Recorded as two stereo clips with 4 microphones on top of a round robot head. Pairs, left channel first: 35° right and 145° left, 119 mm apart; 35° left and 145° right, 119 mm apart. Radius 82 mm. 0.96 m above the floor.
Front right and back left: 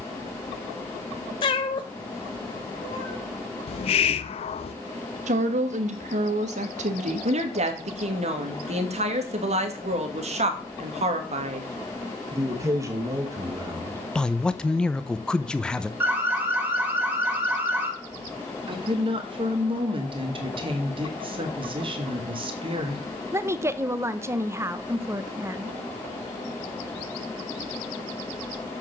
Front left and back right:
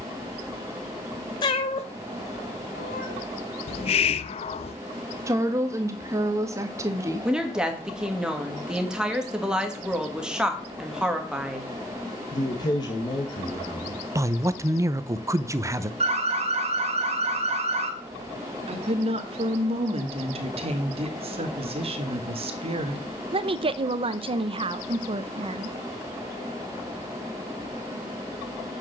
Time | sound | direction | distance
1.4 | a cat meowing | straight ahead | 0.8 m
3.7 | a hiss | straight ahead | 0.5 m
5.3 | a woman speaking | 150° left | 1.2 m
7.2 | a woman speaking | 135° left | 1.8 m
12.3 | a man speaking | 85° left | 1.5 m
14.2 | a man speaking | 110° right | 0.7 m
16.0 | an alarm | 145° right | 2.5 m
18.7 | a woman speaking | 175° right | 1.6 m
23.3 | a woman speaking | 155° right | 0.7 m